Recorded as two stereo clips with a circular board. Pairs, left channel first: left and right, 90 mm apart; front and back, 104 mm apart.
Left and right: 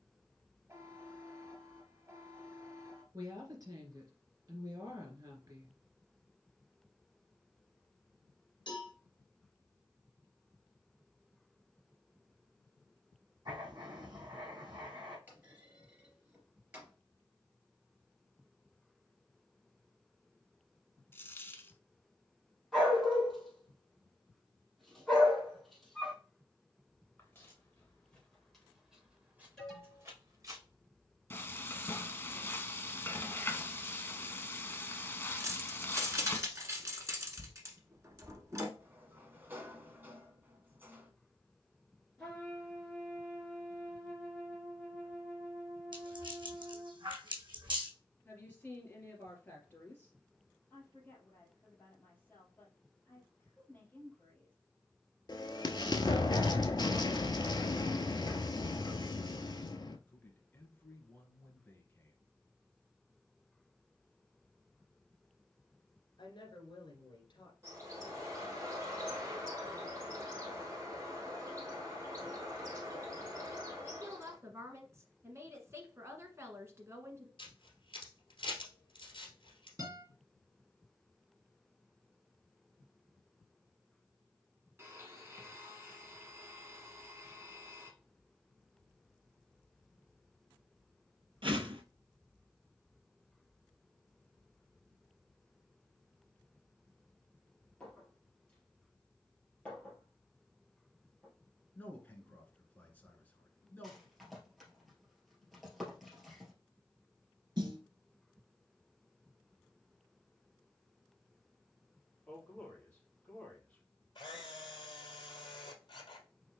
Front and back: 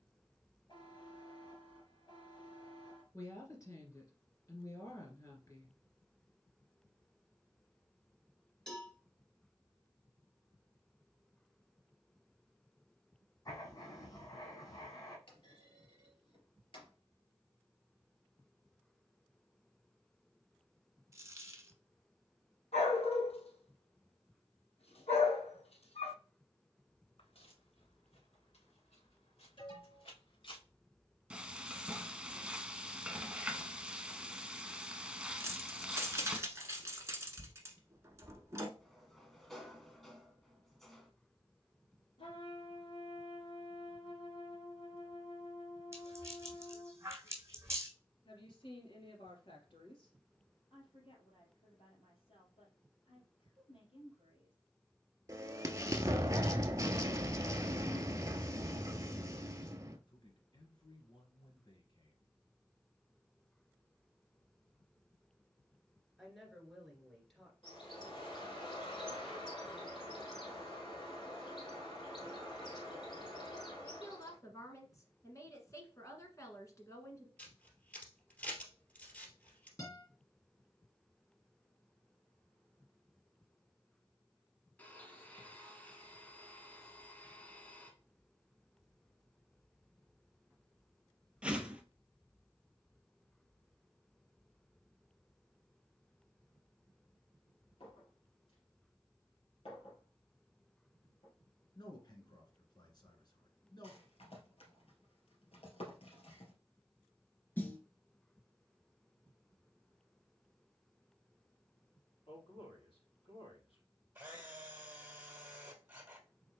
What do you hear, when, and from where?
0.7 s a buzzer: 35° right, 1.6 m
3.1 s a woman speaking: 50° right, 2.5 m
8.7 s a cowbell: 90° left, 2.5 m
13.4 s writing: 50° right, 2.5 m
15.3 s a clunk: 20° right, 3.5 m
21.1 s a dropped coin: 140° left, 0.7 m
22.7 s a dog barking: straight ahead, 2.5 m
27.2 s footsteps: 25° left, 4 m; by 30.6 s 40° right, 3.5 m
29.6 s an alarm: 10° left, 3.5 m
31.3 s frying: 110° left, 0.6 m
35.4 s keys jangling: 130° right, 1.1 m
38.8 s a sliding door: 85° right, 1.1 m
42.2 s a trumpet: 10° left, 3 m
45.9 s a rattle: 115° right, 1.5 m
48.2 s a woman speaking: 20° left, 3 m
50.7 s a woman speaking: 20° left, 3 m
55.3 s an explosion: 120° left, 0.6 m
60.1 s a man speaking: 25° left, 2 m
66.2 s a woman speaking: 90° left, 2.5 m
67.6 s a bird: 35° right, 3 m
73.8 s a woman speaking: 45° right, 1.5 m
77.4 s a camera shutter: 75° left, 2 m
79.8 s a guitar: 50° right, 3 m
84.8 s a blender: 60° right, 1.4 m
91.4 s a whoosh: 100° right, 0.9 m
97.8 s a clink: 15° left, 2.5 m
101.8 s a man speaking: 25° left, 1.9 m
103.8 s a rattle: straight ahead, 2.5 m
107.6 s a snare drum: 70° right, 0.8 m
112.3 s a man speaking: 15° left, 3.5 m
114.2 s a camera shutter: 110° left, 1.2 m